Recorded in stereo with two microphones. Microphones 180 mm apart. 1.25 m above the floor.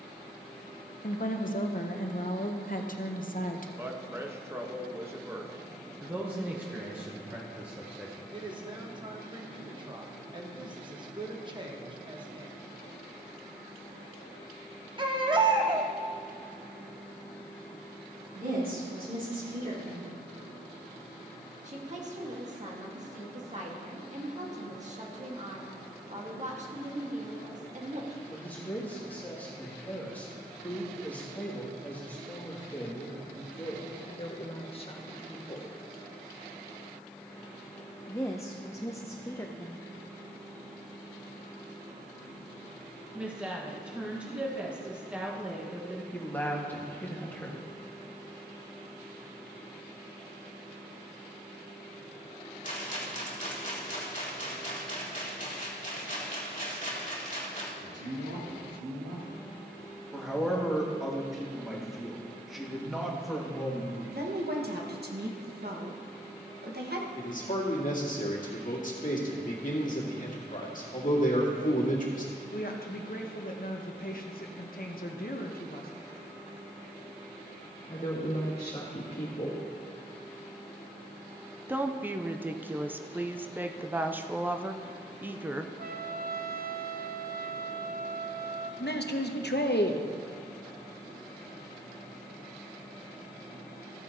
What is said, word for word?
And when it was over, and Rollo had turned aside, but fresh trouble was averted. For those inexperienced in the practice of sex, it is now time for you to try, and this is as good a change as any. This was Missus Peterkin. She placed her little son on the stool beside her and held him with sheltering arm while he watched the moving vehicles and looked. But his great success in Paris proved as fatal as his former failure in Europe. There were not shocked people. This was Missus Peterkin. Miss Abbott turned to divest a stout leg of it. He laughed and hit at her. For however other people might feel, she did not for a moment. Then they went out to meet the foe. But they had. It is hardly necessary to devote space to the beginnings of the enterprise, although they are full of interest. We ought to be grateful that none of the patients it contains are dearer to us. I don't like shocky people. Don't be ridiculous, please, begged the bashful lover, eager. Master is betrayed.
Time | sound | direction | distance
1.0 | a woman speaking | 50° left (ahead or behind) | 0.8 m
3.8 | a man speaking | 15° right (ahead or behind) | 1.1 m
6.0 | a man speaking | 10° right (ahead or behind) | 1.0 m
8.3 | a woman speaking | 25° right (ahead or behind) | 1.2 m
15.0 | a baby crying | 25° right (ahead or behind) | 0.9 m
18.3 | a woman speaking | 55° right (ahead or behind) | 4 m
21.6 | a woman speaking | 40° right (ahead or behind) | 1.7 m
28.3 | a man speaking | 10° left (ahead or behind) | 2.5 m
34.1 | a woman speaking | 35° left (ahead or behind) | 1.2 m
38.1 | a woman speaking | 15° left (ahead or behind) | 0.5 m
43.1 | a woman speaking | 5° right (ahead or behind) | 1.4 m
46.1 | a woman speaking | 10° left (ahead or behind) | 1.6 m
52.6 | a rattle | 45° left (ahead or behind) | 1.9 m
57.8 | a man speaking | 85° right | 3.5 m
60.1 | a man speaking | centre (ahead or behind) | 1.8 m
64.1 | a woman speaking | 65° right (ahead or behind) | 1.5 m
67.2 | a man speaking | 45° left (ahead or behind) | 2 m
72.5 | a woman speaking | 55° left (ahead or behind) | 1.0 m
77.9 | a woman speaking | 35° left (ahead or behind) | 2 m
81.7 | a woman speaking | 10° right (ahead or behind) | 0.6 m
85.8 | a trumpet | 55° right (ahead or behind) | 0.5 m
88.8 | a man speaking | 70° left (ahead or behind) | 0.8 m